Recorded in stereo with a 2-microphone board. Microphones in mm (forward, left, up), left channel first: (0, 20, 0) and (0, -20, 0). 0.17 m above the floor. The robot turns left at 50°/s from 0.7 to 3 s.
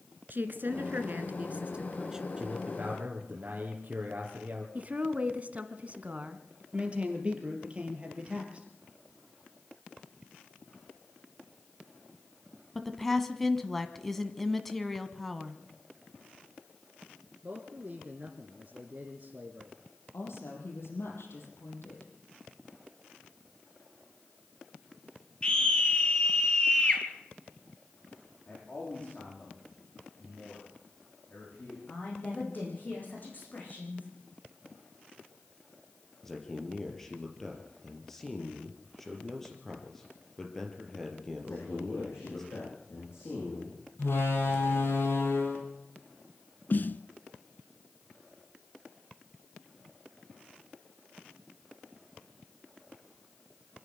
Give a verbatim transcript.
She extended her hand to the assistant policeman. She looked about her with the naive curiosity of... He threw away the stump of his cigar. To maintain the beetroot, the cane had to be taxed. But the passive intellect is an immaterial power. Both believed in nothing as they did in slavery. Also, he was much disappointed. I always found them immoral. I repeat. I never did hear such expressions. As I came near, she looked up, and seeing me, showed no surprise, but bent her head again over the wood. She looked up, and seeing me.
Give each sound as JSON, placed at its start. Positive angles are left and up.
{"t": 0.3, "sound": "a woman speaking", "azimuth_deg": -90, "distance_m": 1.9}
{"t": 2.4, "sound": "a man speaking", "azimuth_deg": -20, "distance_m": 3.0}
{"t": 4.8, "sound": "a woman speaking", "side_deg": -35, "distance_m": 1.6}
{"t": 6.7, "sound": "a man speaking", "side_deg": -30, "distance_m": 4.0}
{"t": 12.8, "sound": "a woman speaking", "side_deg": 5, "distance_m": 1.4}
{"t": 17.4, "sound": "a man speaking", "side_deg": -40, "distance_m": 1.8}
{"t": 20.1, "sound": "a woman speaking", "side_deg": 75, "distance_m": 5.5}
{"t": 25.4, "sound": "a scream", "side_deg": 25, "distance_m": 3.5}
{"t": 28.5, "sound": "a man speaking", "side_deg": 30, "distance_m": 9.5}
{"t": 31.9, "sound": "a woman speaking", "side_deg": 45, "distance_m": 9.0}
{"t": 36.2, "sound": "a man speaking", "side_deg": 10, "distance_m": 3.0}
{"t": 41.4, "sound": "a man speaking", "side_deg": 80, "distance_m": 9.5}
{"t": 44.0, "sound": "a door slam", "side_deg": 75, "distance_m": 4.5}
{"t": 46.7, "sound": "a snare drum", "side_deg": 50, "distance_m": 0.7}